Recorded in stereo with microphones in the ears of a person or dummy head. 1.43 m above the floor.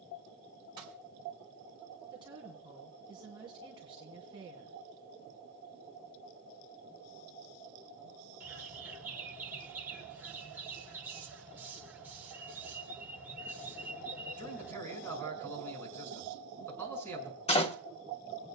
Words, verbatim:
The totem pole is a most interesting affair. During the period of our colonial existence, the policy of the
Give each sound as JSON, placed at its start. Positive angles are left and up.
{"t": 0.8, "sound": "a pop", "side_deg": -25, "distance_m": 3.0}
{"t": 2.1, "sound": "a woman speaking", "side_deg": -25, "distance_m": 3.0}
{"t": 8.4, "sound": "a bird", "side_deg": -15, "distance_m": 1.2}
{"t": 14.4, "sound": "a man speaking", "side_deg": 10, "distance_m": 6.0}
{"t": 17.5, "sound": "a door slam", "side_deg": 30, "distance_m": 0.8}